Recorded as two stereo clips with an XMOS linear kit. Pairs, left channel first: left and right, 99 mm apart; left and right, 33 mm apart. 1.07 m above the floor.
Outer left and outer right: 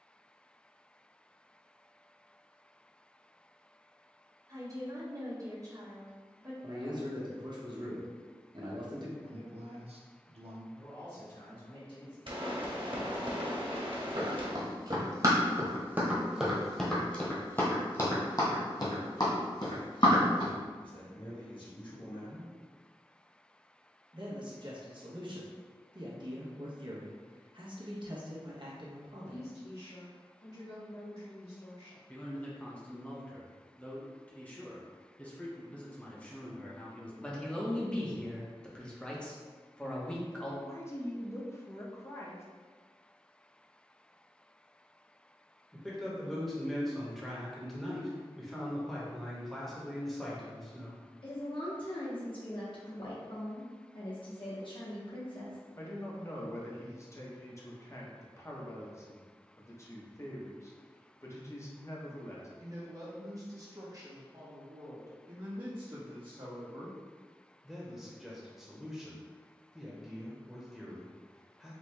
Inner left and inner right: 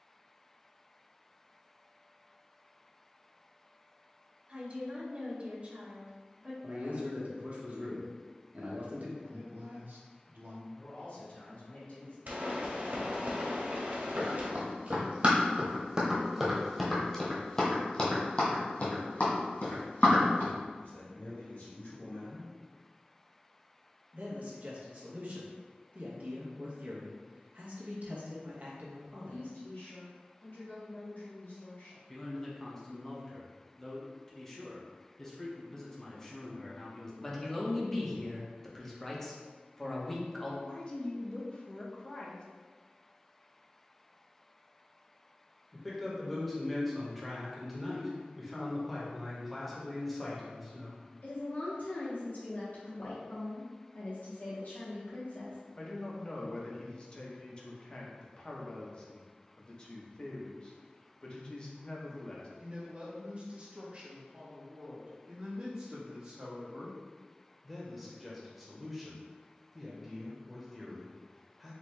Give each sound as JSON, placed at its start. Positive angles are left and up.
{"t": 4.5, "sound": "a woman speaking", "side_deg": -35, "distance_m": 1.4}
{"t": 6.6, "sound": "a man speaking", "side_deg": -50, "distance_m": 1.1}
{"t": 9.2, "sound": "a man speaking", "side_deg": -80, "distance_m": 0.8}
{"t": 10.8, "sound": "a man speaking", "side_deg": 65, "distance_m": 2.0}
{"t": 12.3, "sound": "a pop", "side_deg": -60, "distance_m": 1.4}
{"t": 14.2, "sound": "running footsteps", "side_deg": -50, "distance_m": 1.6}
{"t": 20.8, "sound": "a man speaking", "side_deg": 55, "distance_m": 1.6}
{"t": 24.1, "sound": "a man speaking", "side_deg": -50, "distance_m": 0.9}
{"t": 29.3, "sound": "a woman speaking", "side_deg": 75, "distance_m": 1.9}
{"t": 32.1, "sound": "a man speaking", "side_deg": 15, "distance_m": 1.0}
{"t": 37.2, "sound": "a man speaking", "side_deg": 10, "distance_m": 0.8}
{"t": 40.6, "sound": "a woman speaking", "side_deg": 25, "distance_m": 0.7}
{"t": 45.7, "sound": "a man speaking", "side_deg": 5, "distance_m": 1.0}
{"t": 51.2, "sound": "a woman speaking", "side_deg": 55, "distance_m": 1.0}
{"t": 55.8, "sound": "a man speaking", "side_deg": 30, "distance_m": 0.8}
{"t": 62.6, "sound": "a woman speaking", "side_deg": -35, "distance_m": 1.1}
{"t": 65.3, "sound": "a man speaking", "side_deg": -45, "distance_m": 1.2}
{"t": 67.6, "sound": "a man speaking", "side_deg": 0, "distance_m": 0.7}